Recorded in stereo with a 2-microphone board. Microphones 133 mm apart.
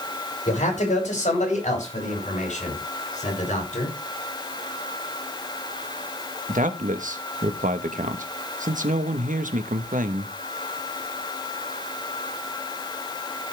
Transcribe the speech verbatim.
You'll have to go to somebody else for the information, said the doctor. Doubtless, replied the Count, since no one hears me complain.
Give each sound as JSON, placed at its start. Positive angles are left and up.
{"t": 0.5, "sound": "a man speaking", "side_deg": 60, "distance_m": 6.0}
{"t": 6.5, "sound": "a man speaking", "side_deg": -80, "distance_m": 1.2}